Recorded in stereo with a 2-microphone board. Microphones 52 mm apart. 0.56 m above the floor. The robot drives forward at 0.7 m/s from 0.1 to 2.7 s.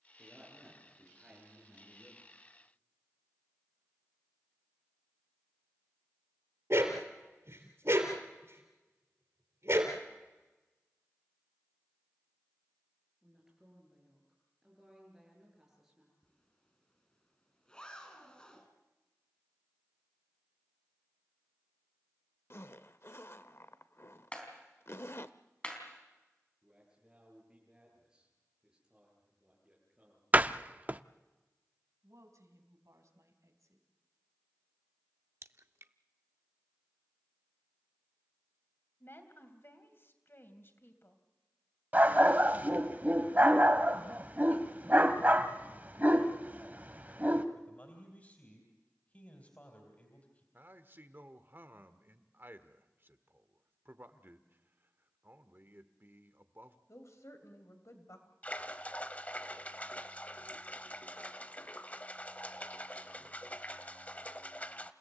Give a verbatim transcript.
Kaya nga, pinakain namin lagi yun. Nakatuon ba yok? Going ba ano kasos na? To act now would be madness. His time had not yet come. Woe to him who bars my exit. Men are very strange people. With the money he received, he and his father were able to keep. I see no harm in either, said Polwarth, provided only it be above. Those certainly were good buckles.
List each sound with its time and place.
0.2 s a man speaking: 5° right (ahead or behind), 9 m
6.7 s a dog barking: 60° right (ahead or behind), 3.5 m
13.2 s a woman speaking: 5° right (ahead or behind), 9 m
16.2 s a zipper: 20° left (ahead or behind), 2.5 m
22.5 s a zipper: 55° left (ahead or behind), 0.6 m
24.3 s a clap: 25° left (ahead or behind), 4 m
26.6 s a man speaking: 10° right (ahead or behind), 10 m
30.3 s a door slam: 30° right (ahead or behind), 0.5 m
32.0 s a woman speaking: 70° right (ahead or behind), 3.5 m
35.4 s a crack: 55° right (ahead or behind), 0.6 m
39.0 s a woman speaking: 45° left (ahead or behind), 2.5 m
41.9 s a dog barking: 35° right (ahead or behind), 1.1 m
47.5 s a man speaking: 30° left (ahead or behind), 3.5 m
50.5 s a man speaking: 40° right (ahead or behind), 1.2 m
56.9 s a woman speaking: 70° left (ahead or behind), 3 m
58.4 s a splash: 30° left (ahead or behind), 0.7 m